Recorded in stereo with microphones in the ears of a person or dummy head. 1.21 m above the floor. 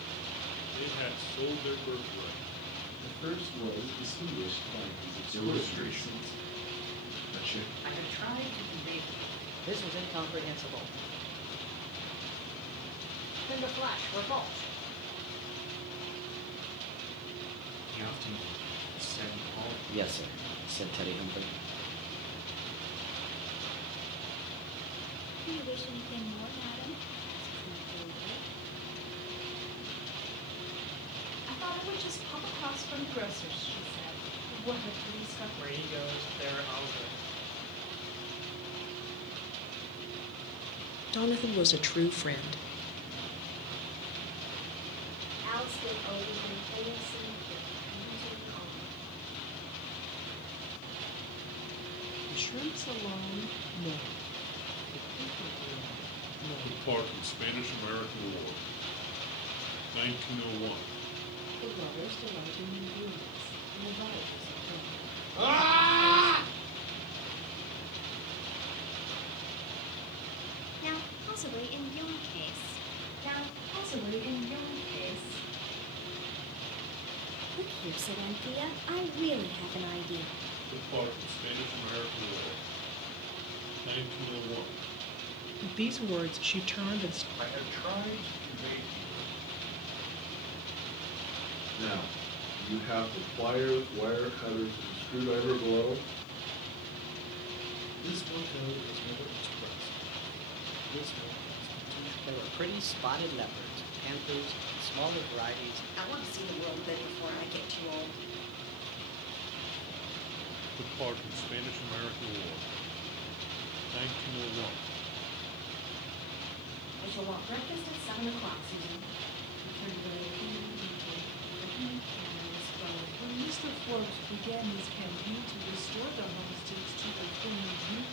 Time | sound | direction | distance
0.7 | a man speaking | 75° left (ahead or behind) | 1.1 m
3.0 | a man speaking | 30° left (ahead or behind) | 2.5 m
5.3 | a man speaking | 35° left (ahead or behind) | 1.5 m
7.8 | a man speaking | 55° right (ahead or behind) | 2.5 m
9.6 | a man speaking | 20° right (ahead or behind) | 1.0 m
13.5 | a man speaking | 50° left (ahead or behind) | 1.5 m
17.9 | a man speaking | 75° right (ahead or behind) | 2.5 m
19.9 | a man speaking | 35° right (ahead or behind) | 0.8 m
25.5 | a woman speaking | 35° left (ahead or behind) | 1.1 m
31.5 | a woman speaking | 5° right (ahead or behind) | 2 m
35.6 | a man speaking | 5° right (ahead or behind) | 1.6 m
41.1 | a woman speaking | 60° left (ahead or behind) | 0.5 m
45.4 | a woman speaking | 25° right (ahead or behind) | 3 m
52.3 | a woman speaking | 20° left (ahead or behind) | 0.5 m
56.6 | a man speaking | 70° left (ahead or behind) | 1.2 m
61.6 | a woman speaking | 55° right (ahead or behind) | 3.5 m
65.3 | a scream | 30° right (ahead or behind) | 5.5 m
70.8 | a woman speaking | 35° left (ahead or behind) | 0.6 m
73.2 | a woman speaking | 20° right (ahead or behind) | 3.5 m
77.6 | a woman speaking | 30° right (ahead or behind) | 1.0 m
80.7 | a man speaking | 40° right (ahead or behind) | 2.5 m
85.6 | a woman speaking | 5° right (ahead or behind) | 0.8 m
87.4 | a man speaking | 30° right (ahead or behind) | 5.5 m
91.7 | a man speaking | centre (ahead or behind) | 4 m
98.0 | a man speaking | 60° left (ahead or behind) | 1.3 m
102.3 | a man speaking | 55° right (ahead or behind) | 0.8 m
106.0 | a woman speaking | 80° left | 1.4 m
110.8 | a man speaking | 15° right (ahead or behind) | 0.5 m
117.0 | a woman speaking | 30° left (ahead or behind) | 3.5 m
123.2 | a woman speaking | 80° right | 1.9 m